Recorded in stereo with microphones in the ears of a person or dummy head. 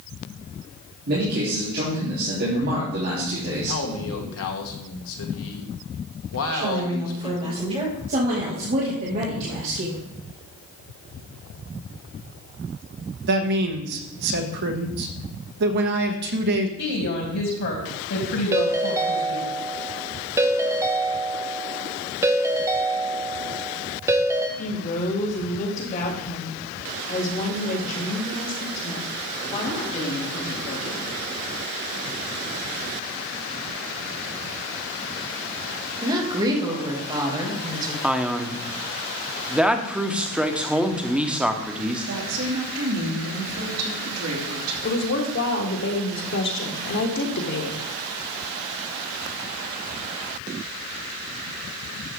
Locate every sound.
1.1 s a man speaking: 55° right (ahead or behind), 3.5 m
3.7 s a man speaking: 70° left (ahead or behind), 1.6 m
6.5 s a woman speaking: 35° right (ahead or behind), 5 m
8.1 s a woman speaking: 40° right (ahead or behind), 2 m
13.3 s a man speaking: 55° right (ahead or behind), 1.0 m
16.8 s a woman speaking: 65° left (ahead or behind), 2.5 m
18.5 s a ringtone: 15° right (ahead or behind), 1.0 m
24.6 s a woman speaking: 40° left (ahead or behind), 2.5 m
29.5 s a woman speaking: 35° left (ahead or behind), 4.5 m
36.0 s a woman speaking: 25° right (ahead or behind), 2.5 m
38.0 s a man speaking: 5° right (ahead or behind), 0.8 m
42.1 s a woman speaking: 80° right, 2.5 m
44.8 s a woman speaking: 60° left (ahead or behind), 1.6 m